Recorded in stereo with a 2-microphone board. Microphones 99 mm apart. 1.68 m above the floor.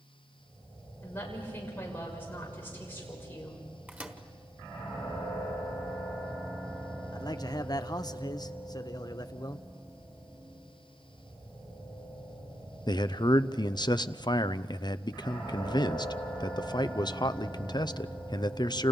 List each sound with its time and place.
1.0 s a woman speaking: 20° left (ahead or behind), 6.5 m
3.9 s a microwave: 15° right (ahead or behind), 1.3 m
7.1 s a man speaking: 40° left (ahead or behind), 0.9 m
12.9 s a man speaking: 45° left (ahead or behind), 0.6 m